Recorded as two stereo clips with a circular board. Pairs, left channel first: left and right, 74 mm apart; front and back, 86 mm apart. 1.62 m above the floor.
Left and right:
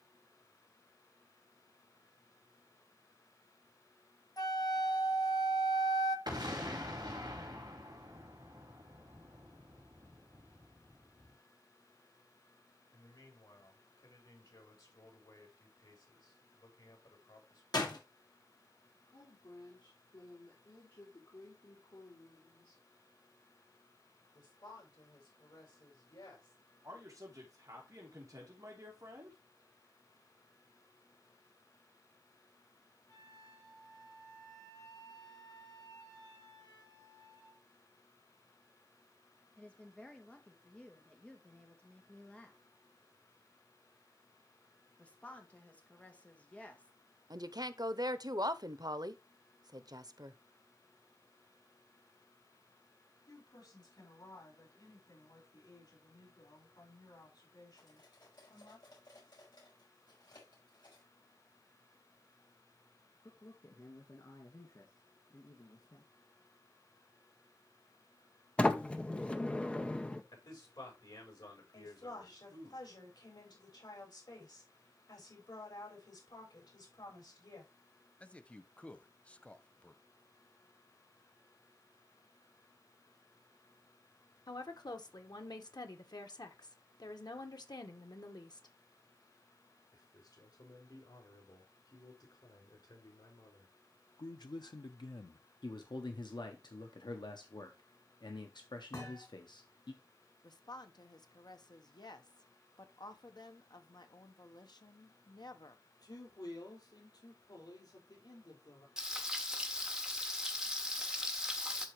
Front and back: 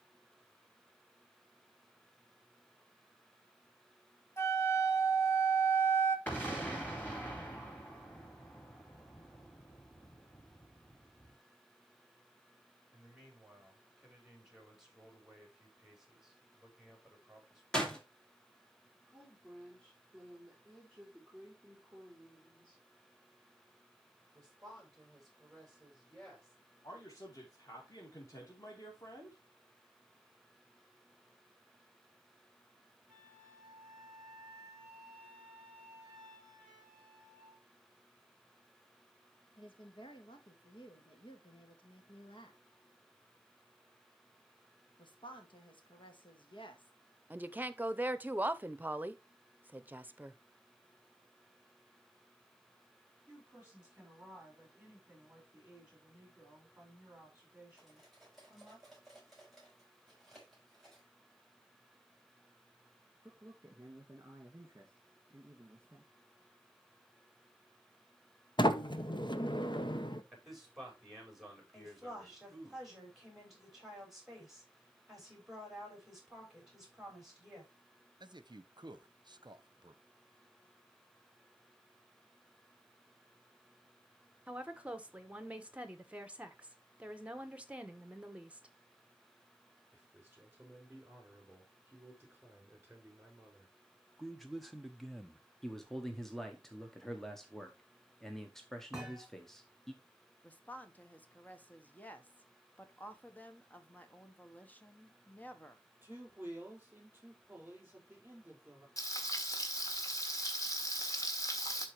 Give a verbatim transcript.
In the meanwhile, Kennedy and Joe had strolled away a few paces, looking up at a proper spot. That branch lay on the edge of the grape and corn reeds. Respond to his caresses, yes. Are your subjects happy and contented, my dear friend? It has been very lucky for you that you have been able to make me laugh. Respond to his caresses, yes. And you can't go there too often, Polly, said Jasper. Few persons can arrive at anything like the age of a Negro by mere observation, unless... Cook looked at him with an eye of interest and even respect. At this spot, the Amazon appears. A flush of pleasure came into the child's face as he brought out of his pocket his promised gift. As if you could, scoffed Bert. However closely one may study the fair sex, there is no understanding them in the least. If this gentleman be honorable, he will decline attending my mother. Scrooge listened again. He was holding his light to look at her last work, and the expression of his face. He Respond to his caresses, yes, but offer them of my own volition, never. Two wheels and two pulleys at the end of the...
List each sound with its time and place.
4.4 s a flute: 60° left, 1.2 m
6.3 s an explosion: 70° right, 4 m
12.9 s a man speaking: 95° left, 4 m
17.7 s a door slam: 80° left, 2 m
19.1 s a woman speaking: 80° left, 3.5 m
24.3 s a woman speaking: 85° left, 6.5 m
26.8 s a man speaking: 50° right, 3 m
33.1 s a flute: 75° left, 4 m
39.6 s a woman speaking: 15° left, 2.0 m
45.0 s a woman speaking: 20° left, 2.0 m
47.3 s a woman speaking: 110° right, 0.7 m
53.3 s a woman speaking: 105° left, 4.5 m
57.8 s cutlery clinking: 90° left, 6 m
63.2 s a man speaking: 125° left, 2 m
68.6 s a sliding door: 15° left, 0.8 m
70.3 s a man speaking: 90° left, 5 m
71.7 s a woman speaking: 95° left, 6 m
78.2 s a man speaking: 160° left, 0.8 m
84.5 s a woman speaking: 105° left, 1.3 m
89.9 s a man speaking: 110° left, 5.5 m
94.2 s a man speaking: 90° left, 0.6 m
95.6 s a man speaking: 85° left, 1.1 m
98.9 s a thud: 100° left, 3 m
100.4 s a woman speaking: 70° left, 1.1 m
106.0 s a man speaking: 110° left, 5.5 m
109.0 s frying: 10° right, 1.5 m